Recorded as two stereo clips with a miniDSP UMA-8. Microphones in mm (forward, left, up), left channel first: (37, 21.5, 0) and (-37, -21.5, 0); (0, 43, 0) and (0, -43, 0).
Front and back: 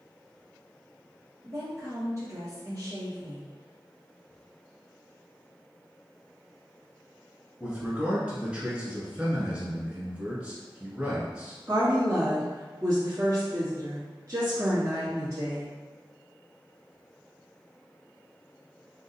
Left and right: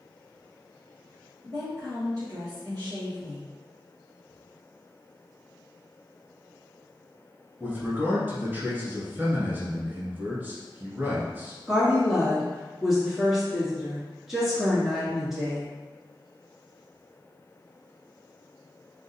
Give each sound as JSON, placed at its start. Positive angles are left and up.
{"t": 1.4, "sound": "a woman speaking", "azimuth_deg": -115, "distance_m": 1.6}
{"t": 7.6, "sound": "a man speaking", "azimuth_deg": -100, "distance_m": 1.1}
{"t": 11.7, "sound": "a woman speaking", "azimuth_deg": -170, "distance_m": 1.3}